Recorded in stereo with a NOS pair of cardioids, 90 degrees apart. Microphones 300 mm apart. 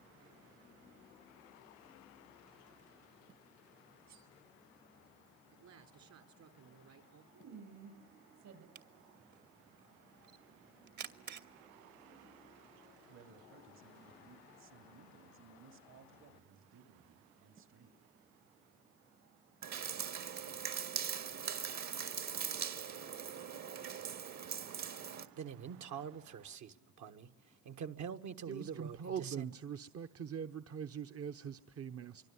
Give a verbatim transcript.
Last, a shot struck him in the right hole. Mm-hmm. Said the... Whether the emergency significance in this altogether is dignity and strength. Then an intolerable thirst seized upon me and compelled me to leave the road and descend. He was compelled then to respect his advertisers as his paymaster.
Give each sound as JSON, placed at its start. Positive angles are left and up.
{"t": 4.1, "sound": "cutlery clinking", "azimuth_deg": -70, "distance_m": 9.5}
{"t": 5.5, "sound": "a man speaking", "azimuth_deg": -65, "distance_m": 4.0}
{"t": 7.3, "sound": "a woman speaking", "azimuth_deg": -70, "distance_m": 8.5}
{"t": 8.8, "sound": "a camera shutter", "azimuth_deg": -70, "distance_m": 2.5}
{"t": 13.1, "sound": "a man speaking", "azimuth_deg": -70, "distance_m": 3.0}
{"t": 19.6, "sound": "dripping", "azimuth_deg": -65, "distance_m": 1.9}
{"t": 25.4, "sound": "a man speaking", "azimuth_deg": -70, "distance_m": 1.6}
{"t": 28.5, "sound": "a man speaking", "azimuth_deg": -50, "distance_m": 0.9}